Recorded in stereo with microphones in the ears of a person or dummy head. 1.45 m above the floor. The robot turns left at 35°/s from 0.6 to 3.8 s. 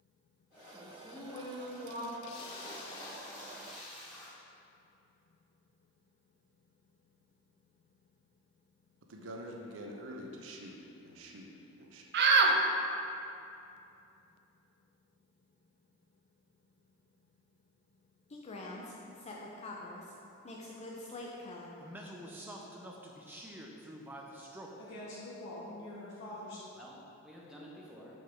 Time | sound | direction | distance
0.7 | a woman speaking | 175° right | 1.4 m
2.3 | a splash | 60° left | 1.3 m
9.0 | a man speaking | 75° right (ahead or behind) | 0.9 m
12.1 | a shout | 55° right (ahead or behind) | 0.8 m
18.3 | a woman speaking | 25° left (ahead or behind) | 0.8 m
21.8 | a man speaking | 15° right (ahead or behind) | 0.6 m
24.8 | a woman speaking | 60° left (ahead or behind) | 1.9 m
26.7 | a man speaking | 10° right (ahead or behind) | 1.0 m